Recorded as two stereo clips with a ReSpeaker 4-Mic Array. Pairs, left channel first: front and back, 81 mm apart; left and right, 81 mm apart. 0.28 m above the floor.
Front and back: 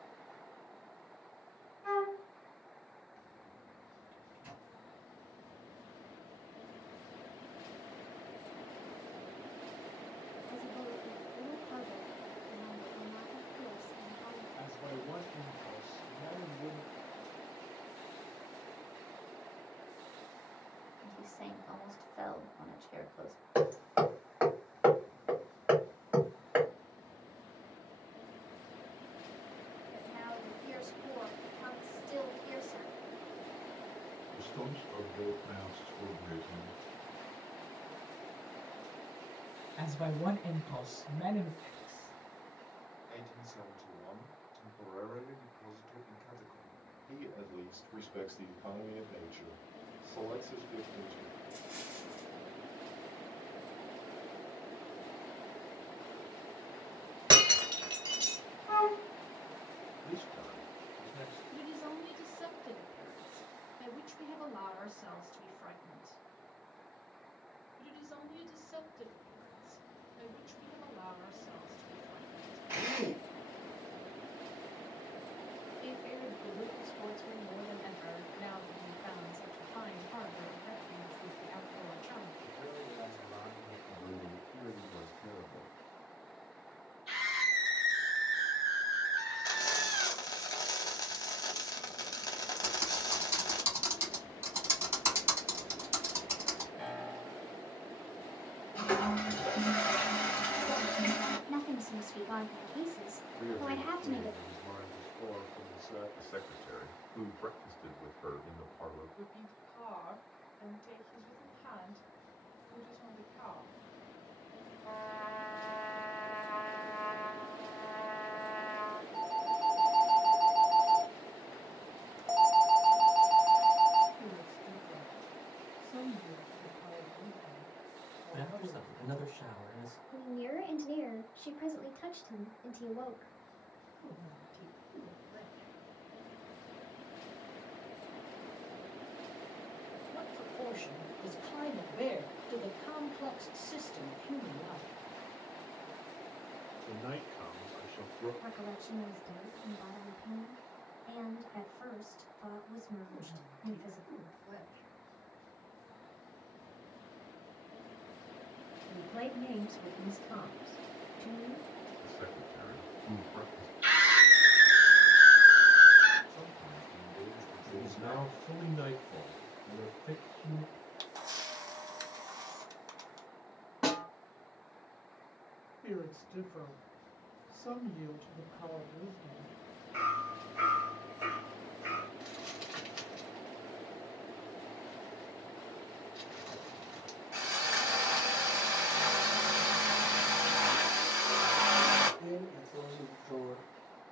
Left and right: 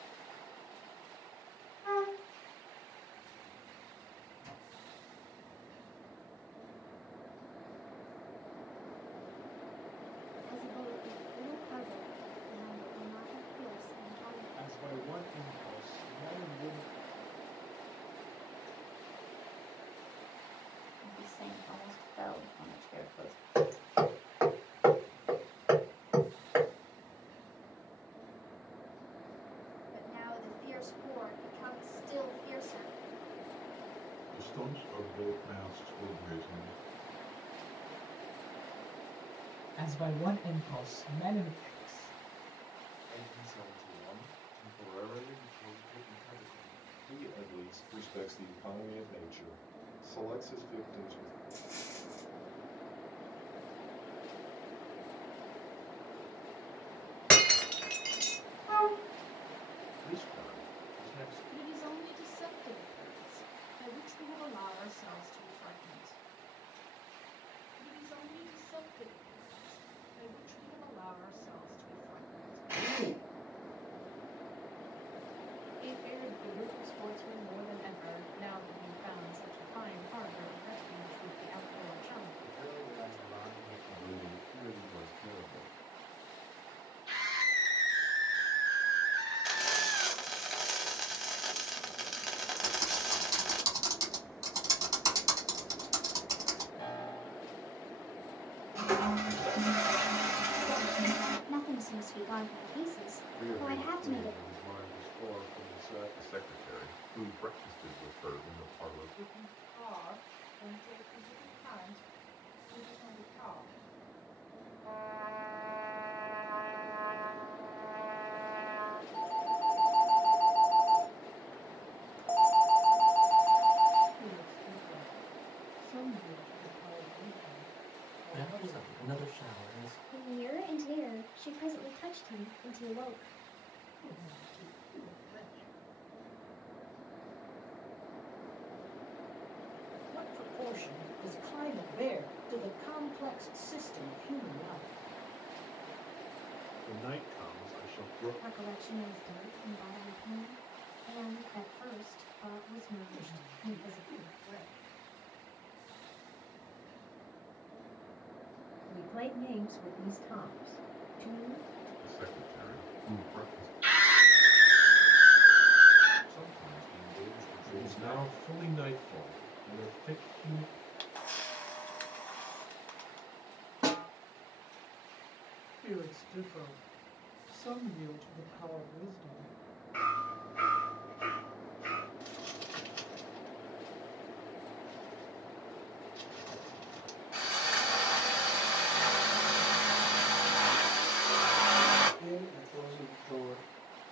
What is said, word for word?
As by one impulse, man and woman. He's saying almost fell on the chair close. But now the fierce horde becomes still fiercer. The stumps of both masts were brazen. As by one impulse, men in X. eighteen seventy-one, temporarily deposited in catacomb. He, at least, respects the economy of nature, selects his victims with This done, his next. But it is only a deceptive appearance, by which we have allowed ourselves to be frightened. But it is only a deceptive appearance, by which we have allowed ourselves to be frightened. He feared the brutal sportsman more than ever, now that he had found such a fine harbor of refuge with the outdoor chum. He early realized the wrong he had averted purity was terrible. Nothing seems to be gone from my cases, though I'd have to make a... But his mind was far from the set. The secretary, who breakfasted with her in the parlor. Repeat car, and take his little hand, put it on the car. Spirits differ. Some yield to the power of wisdom. After supper, another shower and a... Looking nearer into the air, she presently touched him, and he awoke. Good night, dear. You refresh. What proportion does climate bear to the complex system of human life? When night comes, I shall throw... Recollection was dulled in bodily pain, and, at first, thought was merged in physical flesh. We played games with these tops. Two... The secretary, who breakfasted... Sometimes the invaders were driven... It is now fully nightfall, and a thick humid... Spirits differ. Some yield to the power of wisdom. In and closing the drawer.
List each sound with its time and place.
1.8 s a flute: 90° left, 1.6 m
4.1 s a microwave: 115° right, 1.8 m
10.5 s a woman speaking: 25° right, 1.0 m
14.6 s a man speaking: 35° right, 1.1 m
21.0 s a woman speaking: 85° left, 1.2 m
23.6 s hammering: 120° right, 1.1 m
29.9 s a woman speaking: 110° right, 1.8 m
34.3 s a man speaking: 110° right, 1.9 m
39.8 s a man speaking: 85° left, 1.6 m
41.6 s whispering: 155° left, 0.9 m
43.1 s a man speaking: 90° left, 1.3 m
47.1 s a man speaking: 125° left, 1.2 m
51.5 s an explosion: 120° left, 1.8 m
57.3 s breaking glass: 170° left, 1.5 m
58.7 s a flute: 50° left, 0.7 m
60.0 s a man speaking: 15° left, 1.0 m
61.5 s a woman speaking: 105° left, 1.4 m
67.8 s a woman speaking: 105° right, 1.0 m
72.7 s a drill: 135° right, 1.2 m
75.8 s a woman speaking: 60° right, 1.5 m
82.4 s a man speaking: 175° left, 1.9 m
83.9 s a man speaking: 50° right, 1.4 m
87.1 s a scream: 105° right, 1.5 m
89.5 s frying: 5° right, 0.7 m
92.6 s typing on a keyboard: 125° right, 0.9 m
96.8 s a piano: 90° left, 0.7 m
98.8 s a toilet flushing: 60° right, 1.2 m
101.5 s a woman speaking: 105° left, 1.3 m
103.3 s a man speaking: 55° right, 1.6 m
106.2 s a man speaking: 35° left, 1.3 m
109.2 s a woman speaking: 55° left, 0.9 m
114.8 s a trumpet: 65° right, 0.6 m
119.1 s a phone ringing: 110° left, 0.5 m
124.2 s a woman speaking: 140° right, 1.0 m
128.3 s a man speaking: 160° left, 1.7 m
130.1 s a woman speaking: 40° left, 1.0 m
133.9 s a woman speaking: 155° left, 2.0 m
140.1 s a man speaking: 65° right, 1.0 m
146.9 s a man speaking: 175° right, 1.2 m
148.4 s a woman speaking: 145° right, 1.9 m
153.0 s a woman speaking: 165° left, 2.0 m
158.9 s a woman speaking: 55° left, 1.1 m
162.0 s a man speaking: 140° right, 1.8 m
163.8 s a scream: 135° right, 1.1 m
166.3 s a man speaking: 170° left, 1.6 m
167.7 s a man speaking: 20° right, 1.6 m
170.7 s a camera shutter: 155° left, 0.5 m
173.8 s a snare drum: 95° right, 1.4 m
175.8 s a woman speaking: 10° left, 0.9 m
179.9 s hammering: 150° left, 1.0 m
182.2 s crumpling: 115° left, 1.4 m
187.3 s sawing: 150° right, 1.7 m
192.2 s a drawer: 155° left, 1.4 m